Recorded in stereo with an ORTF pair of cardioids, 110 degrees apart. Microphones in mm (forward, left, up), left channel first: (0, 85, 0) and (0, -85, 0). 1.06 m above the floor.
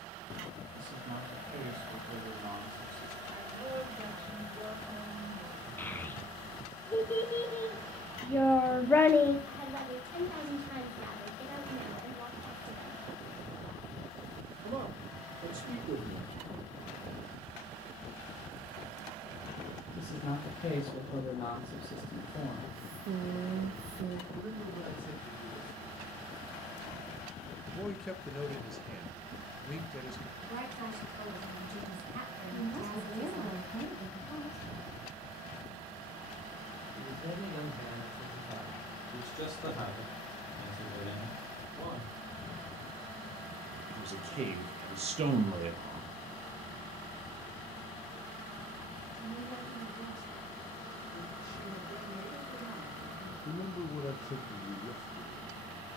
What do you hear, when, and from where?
0.7 s a man speaking: 60° right, 1.6 m
3.3 s a woman speaking: 30° right, 2.5 m
5.8 s a child speaking: 10° left, 0.8 m
9.5 s a woman speaking: 10° right, 3 m
14.6 s a man speaking: 60° right, 2.5 m
19.9 s a man speaking: 35° left, 1.0 m
22.7 s a woman speaking: 70° right, 0.6 m
24.3 s a man speaking: 10° right, 3.5 m
27.7 s a man speaking: 5° left, 0.7 m
30.4 s a woman speaking: 70° right, 3 m
32.5 s a woman speaking: straight ahead, 1.8 m
37.0 s a man speaking: 5° right, 3 m
39.1 s a man speaking: 20° left, 1.7 m
43.9 s a man speaking: 40° right, 0.8 m
49.1 s a woman speaking: 10° left, 2.5 m
53.5 s a man speaking: 20° left, 0.6 m